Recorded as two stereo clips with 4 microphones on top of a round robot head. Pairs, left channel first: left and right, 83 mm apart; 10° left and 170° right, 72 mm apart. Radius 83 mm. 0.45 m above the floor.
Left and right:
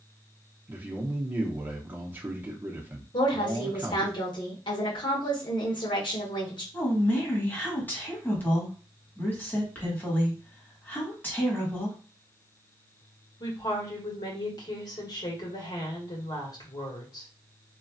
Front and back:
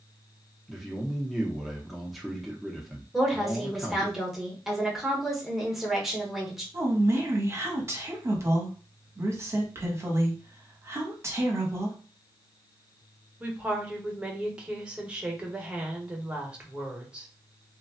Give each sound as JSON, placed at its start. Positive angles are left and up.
{"t": 0.7, "sound": "a man speaking", "azimuth_deg": -80, "distance_m": 0.8}
{"t": 3.1, "sound": "a woman speaking", "azimuth_deg": 100, "distance_m": 1.5}
{"t": 6.7, "sound": "a woman speaking", "azimuth_deg": 150, "distance_m": 1.3}
{"t": 13.4, "sound": "a woman speaking", "azimuth_deg": 115, "distance_m": 1.4}